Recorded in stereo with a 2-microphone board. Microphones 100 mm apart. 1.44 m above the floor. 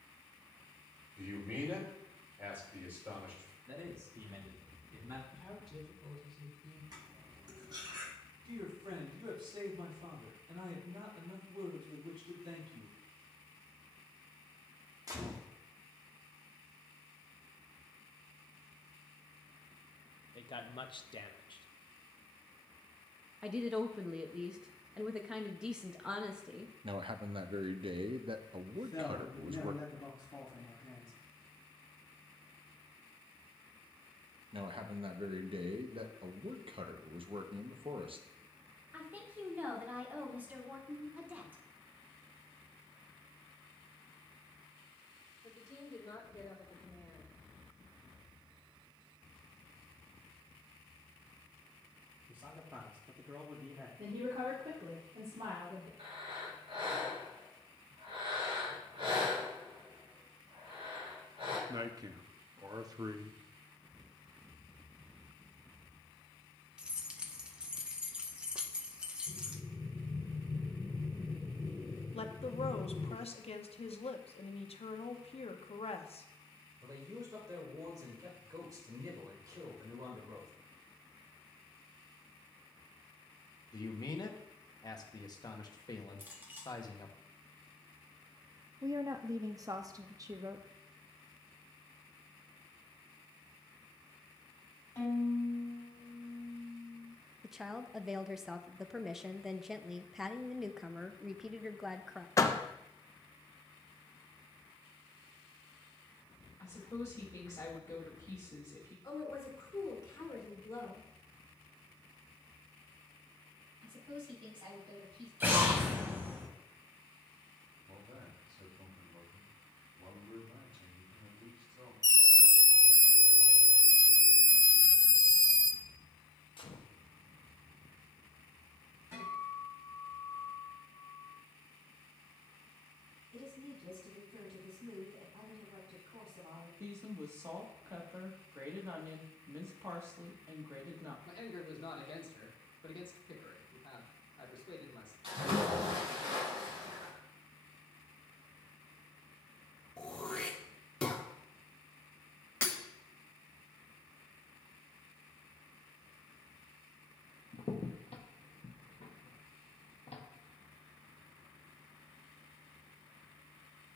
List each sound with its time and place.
1.2 s a man speaking: 20° right (ahead or behind), 4 m
3.7 s a man speaking: 25° right (ahead or behind), 2.0 m
5.3 s a woman speaking: centre (ahead or behind), 3.5 m
6.9 s cutlery clinking: 45° right (ahead or behind), 1.7 m
8.4 s a man speaking: 60° right (ahead or behind), 4 m
15.1 s a gunshot: 35° right (ahead or behind), 1.0 m
20.4 s a man speaking: 50° left (ahead or behind), 0.7 m
23.4 s a woman speaking: 10° right (ahead or behind), 0.6 m
26.8 s a man speaking: 60° right (ahead or behind), 0.5 m
28.7 s a man speaking: 40° left (ahead or behind), 3.5 m
34.5 s a man speaking: 60° right (ahead or behind), 0.8 m
38.9 s a woman speaking: 20° right (ahead or behind), 1.5 m
45.4 s a woman speaking: 30° left (ahead or behind), 3 m
52.3 s a man speaking: 15° right (ahead or behind), 1.0 m
54.0 s a woman speaking: 85° right, 1.8 m
56.0 s breathing: 65° right (ahead or behind), 4.5 m
61.7 s a man speaking: 35° right (ahead or behind), 0.7 m
66.8 s keys jangling: 10° right (ahead or behind), 0.7 m
69.3 s breathing: 5° left (ahead or behind), 2.5 m
72.1 s a woman speaking: 80° left, 0.8 m
76.8 s a man speaking: 40° right (ahead or behind), 2.5 m
83.7 s a man speaking: 40° left (ahead or behind), 1.0 m
86.2 s a clink: 20° right (ahead or behind), 1.4 m
88.8 s a woman speaking: 35° right (ahead or behind), 0.5 m
95.0 s a violin: 25° left (ahead or behind), 3.5 m
97.4 s a woman speaking: 5° right (ahead or behind), 0.5 m
102.4 s a door slam: 30° left (ahead or behind), 0.6 m
106.6 s a woman speaking: 35° left (ahead or behind), 2.5 m
109.0 s a woman speaking: 35° left (ahead or behind), 3 m
113.8 s a woman speaking: 65° right (ahead or behind), 4.5 m
115.4 s an explosion: 20° right (ahead or behind), 1.5 m
117.9 s a man speaking: 65° right (ahead or behind), 3.5 m
122.0 s a scream: 40° left (ahead or behind), 0.9 m
126.6 s a gunshot: 55° left (ahead or behind), 0.8 m
129.1 s a guitar: 30° right (ahead or behind), 3.5 m
133.3 s a woman speaking: 70° right (ahead or behind), 4.5 m
136.8 s a woman speaking: 30° right (ahead or behind), 1.5 m
141.2 s a man speaking: 50° left (ahead or behind), 1.3 m
145.2 s a splash: 70° right (ahead or behind), 4 m
150.0 s throat clearing: 10° left (ahead or behind), 1.1 m
152.6 s breaking glass: 25° left (ahead or behind), 1.4 m
157.5 s a crack: 85° left, 0.8 m